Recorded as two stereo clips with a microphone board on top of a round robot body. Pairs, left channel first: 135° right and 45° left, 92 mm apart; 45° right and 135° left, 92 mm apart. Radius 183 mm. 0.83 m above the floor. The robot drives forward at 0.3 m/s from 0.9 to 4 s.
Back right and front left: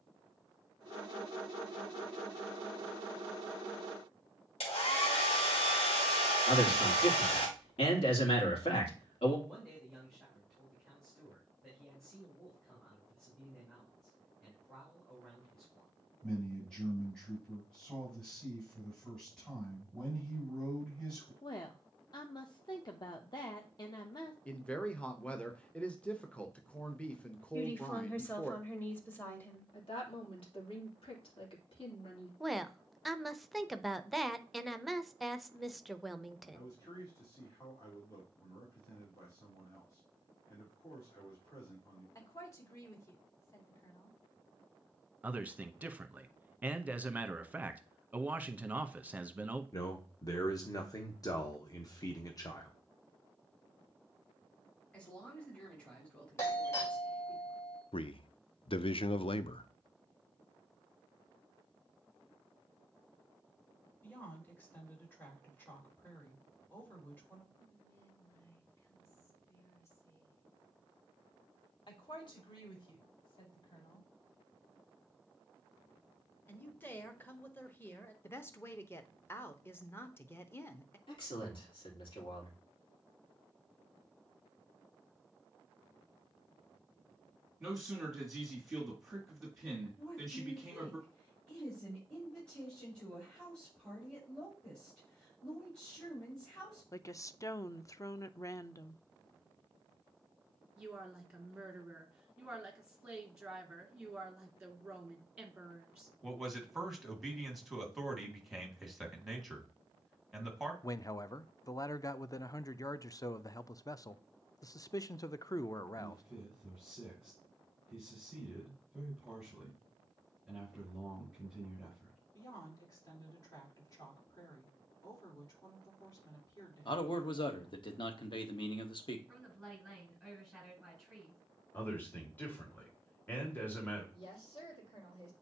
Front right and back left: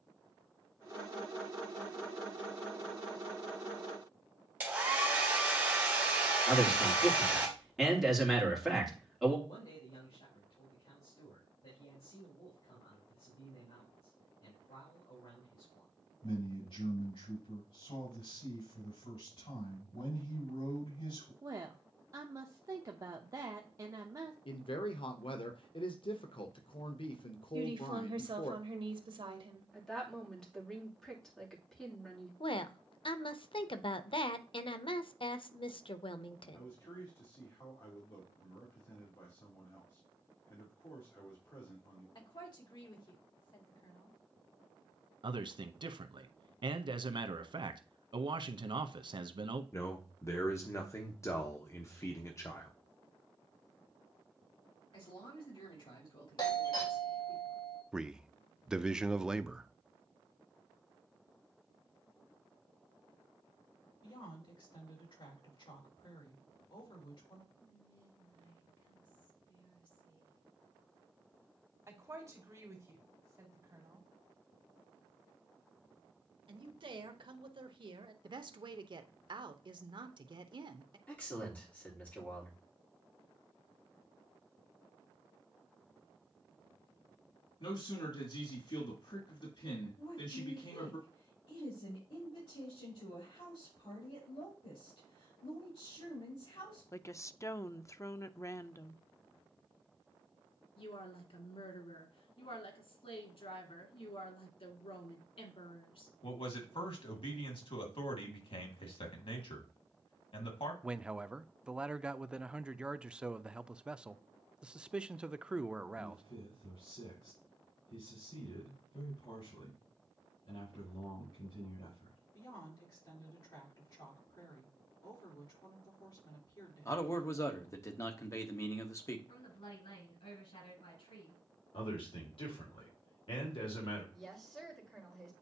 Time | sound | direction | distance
4.6 | a hair dryer | 150° right | 1.8 m
6.5 | a man speaking | 135° right | 3 m
9.5 | a man speaking | 50° right | 3.5 m
16.2 | a man speaking | 50° right | 5 m
21.4 | a woman speaking | 175° right | 0.9 m
24.4 | a man speaking | 60° right | 0.9 m
27.5 | a woman speaking | 155° left | 1.6 m
29.7 | a woman speaking | 130° right | 3 m
32.4 | a woman speaking | 45° right | 0.8 m
36.5 | a man speaking | 85° right | 2.5 m
42.1 | a woman speaking | 80° right | 2.5 m
45.2 | a man speaking | 115° left | 0.9 m
49.7 | a man speaking | 95° right | 1.1 m
54.9 | a man speaking | 60° right | 3.5 m
56.4 | a doorbell | 75° right | 4.5 m
57.9 | a man speaking | 145° right | 0.6 m
64.0 | a woman speaking | 65° right | 3 m
67.5 | whispering | 80° right | 3 m
71.9 | a woman speaking | 170° right | 2.5 m
76.5 | a man speaking | 155° left | 1.2 m
78.2 | a woman speaking | 160° left | 1.0 m
81.1 | a man speaking | 115° right | 3.5 m
87.6 | a man speaking | 40° right | 2.5 m
90.0 | a woman speaking | 55° right | 4.5 m
96.9 | a woman speaking | 90° right | 0.7 m
100.8 | a woman speaking | 35° right | 2.5 m
106.2 | a man speaking | 45° right | 2 m
110.8 | a man speaking | 150° right | 0.6 m
115.9 | a man speaking | 40° right | 4.5 m
122.3 | a woman speaking | 85° right | 3.5 m
126.8 | a man speaking | 100° right | 1.2 m
129.3 | a woman speaking | 45° right | 6 m
131.7 | a man speaking | 65° right | 2 m
134.1 | a woman speaking | 130° right | 3.5 m